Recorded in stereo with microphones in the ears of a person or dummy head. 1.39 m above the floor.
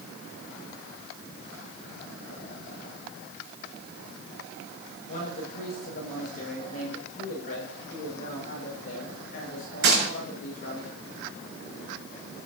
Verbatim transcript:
One of the priests of the monastery, named Hildred, who was now out of there, and was found remarkably drunk.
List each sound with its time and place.
5.1 s a man speaking: 45° left (ahead or behind), 7 m
9.8 s a gunshot: 60° right (ahead or behind), 4 m